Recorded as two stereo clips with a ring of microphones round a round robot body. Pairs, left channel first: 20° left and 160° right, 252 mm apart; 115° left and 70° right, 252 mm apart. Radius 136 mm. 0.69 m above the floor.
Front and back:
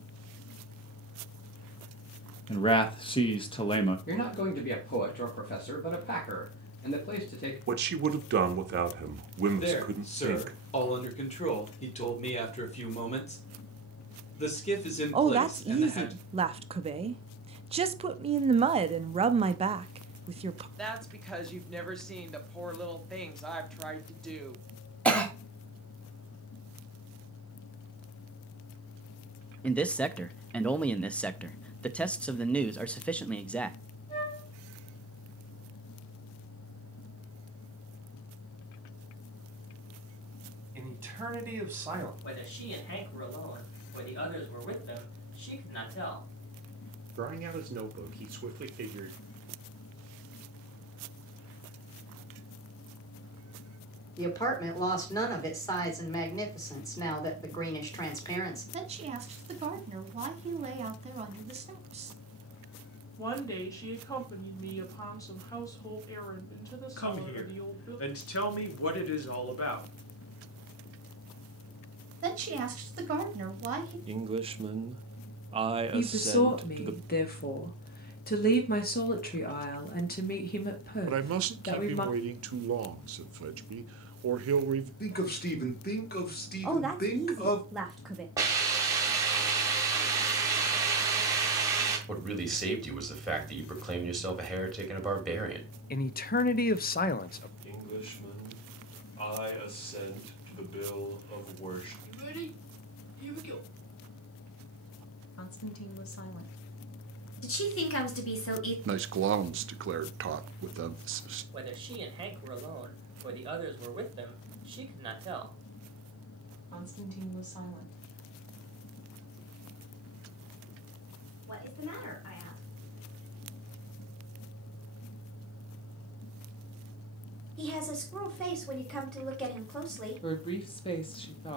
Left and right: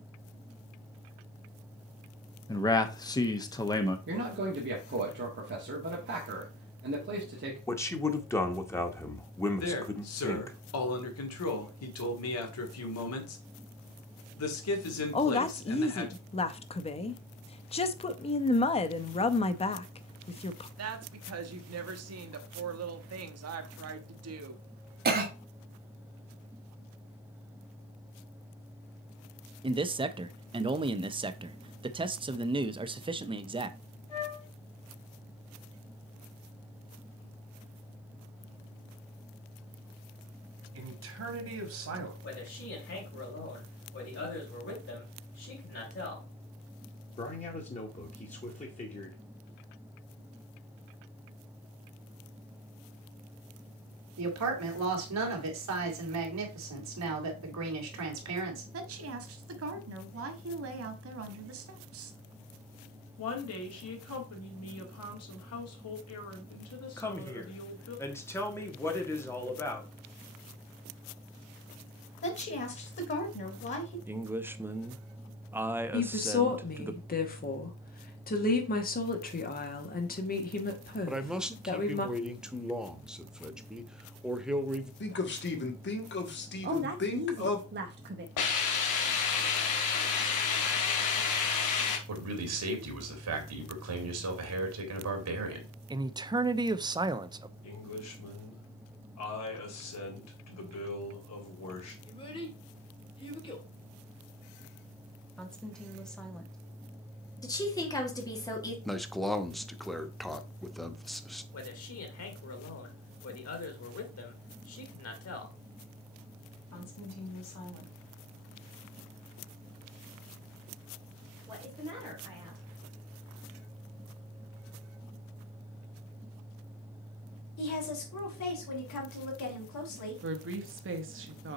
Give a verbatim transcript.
And wrath seized Telemach. You're not going to be a poet or a professor, but a packer, and the place to take... What she would have done without him, Wemyss there, couldn't sir, think. All under control, he told me after a few moments. The skiff is in oh, place. Oh, that's easy, laughed Kobay. Just put me in the mud and rub my back with your... That's because you've never seen the poor little things I've tried to do. In this sector, and only in this sector, the tests of the news are sufficiently exact. An eternity of silence. Whether she and Hank were alone, or the others were with them, she could not tell. Drawing out his notebook, he swiftly figured... The apartment lost none of its size and magnificence now that the greenish transparency. Then she asked the gardener why he lay out there under the steps. One day she accompanied me upon some household errand into the cellar of the old building. And tell me what it is all about. Then she asked the gardener why he... Englishman, I assent. He besought me, the... therefore, to leave my solitary isle and to meet him at Perth. But I mustn't keep him mu- waiting too long, said Fledgeby, or he'll re- Think of Stephen, think of Stephen, oh, that's think easy, of... laughed Kobay. What really saved you was the fact that you proclaimed yourself a heretic and a barbarian. An eternity of silence. Englishman, I assent to the bill of worship. You ready? Here we go. Constantine was silent. Did she think I was to be so easy? Nice glums, declared Tot with emphasis. Whether she and Hank were alone, or the others were with them, she could not tell. Constantine was silent. What is the matter, I asked. He has a squirrel face when you come to look at him closely. For a brief space, she thought.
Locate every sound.
2.5 s a man speaking: 60° left, 0.8 m
4.1 s a man speaking: 25° right, 1.6 m
7.7 s a man speaking: 175° right, 0.9 m
9.6 s a man speaking: 85° left, 1.7 m
15.1 s a woman speaking: 155° left, 0.6 m
20.8 s a woman speaking: 65° right, 1.1 m
25.1 s a cough: 60° right, 1.4 m
29.6 s a man speaking: 55° right, 0.5 m
34.1 s a flute: 95° left, 3 m
40.8 s a man speaking: 75° right, 2 m
42.2 s a man speaking: 70° left, 3 m
47.2 s a man speaking: 165° left, 1.0 m
54.2 s a woman speaking: 55° right, 2.5 m
58.7 s a woman speaking: 95° right, 1.4 m
63.2 s a woman speaking: 100° left, 2 m
67.0 s a woman speaking: 35° left, 1.5 m
72.2 s a woman speaking: 150° left, 1.6 m
74.1 s a man speaking: 135° right, 0.6 m
75.9 s a woman speaking: 65° left, 1.4 m
81.1 s a man speaking: 155° right, 0.8 m
85.0 s a man speaking: 70° left, 1.5 m
86.6 s a woman speaking: 70° right, 0.8 m
88.4 s a hiss: 125° left, 1.7 m
92.1 s a man speaking: 65° right, 2 m
95.9 s a man speaking: 5° right, 0.5 m
97.6 s a man speaking: 90° left, 3 m
102.0 s a child speaking: 40° left, 2 m
105.4 s a woman speaking: 25° left, 1.3 m
107.4 s a woman speaking: 40° left, 1.8 m
108.8 s a man speaking: 160° right, 0.7 m
111.5 s a man speaking: 135° left, 2.0 m
116.7 s a woman speaking: 85° left, 4 m
121.5 s a woman speaking: 5° left, 2 m
127.6 s a woman speaking: 110° left, 3.5 m
130.2 s a woman speaking: 45° right, 1.3 m